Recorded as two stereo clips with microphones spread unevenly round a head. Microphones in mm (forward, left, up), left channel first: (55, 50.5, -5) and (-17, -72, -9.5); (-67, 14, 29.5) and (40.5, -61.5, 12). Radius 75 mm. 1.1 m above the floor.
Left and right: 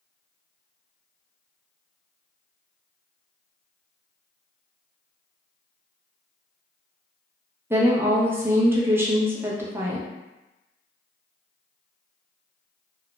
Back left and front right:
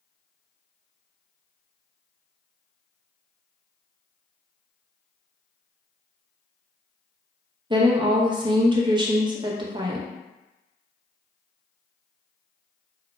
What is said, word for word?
setting all the same traditions at Defiant.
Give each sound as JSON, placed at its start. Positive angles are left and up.
{"t": 7.7, "sound": "a woman speaking", "azimuth_deg": -55, "distance_m": 0.6}